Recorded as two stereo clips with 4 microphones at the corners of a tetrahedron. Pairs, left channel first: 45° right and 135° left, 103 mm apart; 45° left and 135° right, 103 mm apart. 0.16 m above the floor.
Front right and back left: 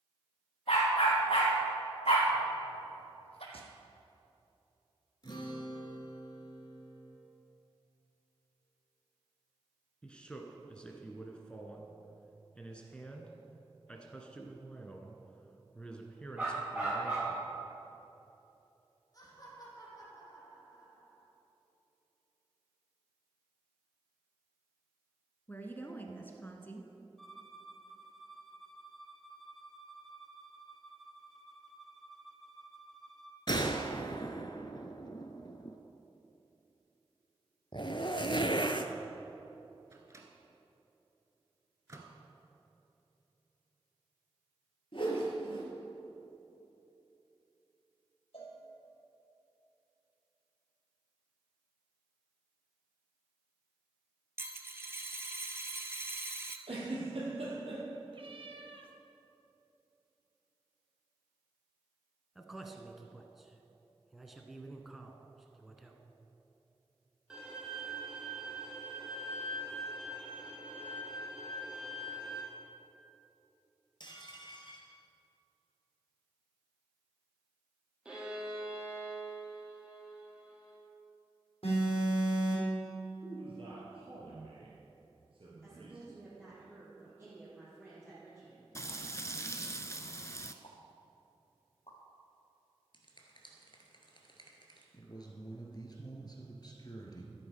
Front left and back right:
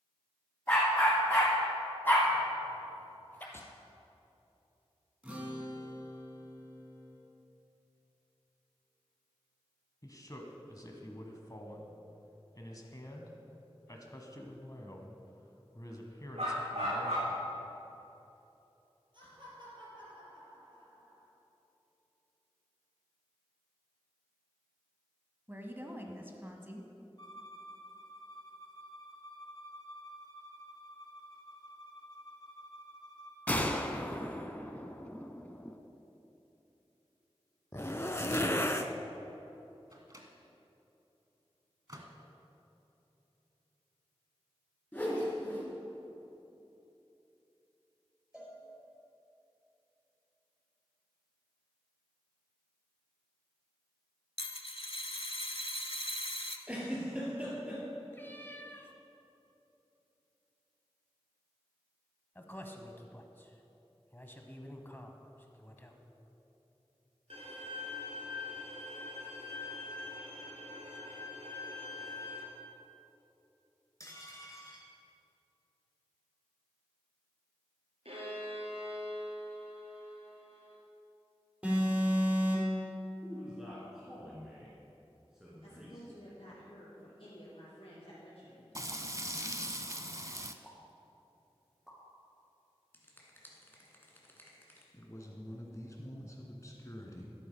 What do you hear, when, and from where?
0.7 s a dog barking: 25° right, 4 m; by 3.4 s 30° right, 2.0 m
3.5 s tapping: 20° right, 1.5 m
5.2 s a guitar: 65° right, 2.5 m
10.0 s a man speaking: 30° left, 1.3 m
16.4 s a dog barking: 150° right, 4 m
19.1 s laughter: 95° right, 4 m
25.5 s a woman speaking: 90° right, 1.2 m
27.2 s a violin: 40° left, 1.0 m
33.5 s a gunshot: 25° right, 0.8 m
37.7 s a zipper: 20° right, 0.6 m
39.9 s a microwave: 175° right, 1.3 m
44.9 s a whoosh: 25° right, 2.5 m
48.3 s a cowbell: 50° right, 4.5 m
54.4 s a dropped coin: 70° left, 0.8 m
56.7 s a giggle: 145° left, 3.5 m
58.1 s a cat meowing: 115° left, 1.1 m
62.4 s a man speaking: 50° left, 1.0 m
67.3 s a violin: 140° right, 2.5 m
74.0 s dishes clattering: 10° right, 1.9 m
78.0 s a violin: 145° right, 2.5 m
81.6 s an alarm: 60° right, 4 m
83.2 s a man speaking: 140° left, 2.5 m
85.6 s a woman speaking: 70° left, 3.5 m
88.8 s frying: 90° right, 0.7 m
90.6 s a pop: 45° right, 2.5 m
92.9 s a finger snap: 25° right, 1.8 m
94.9 s a man speaking: 10° right, 2 m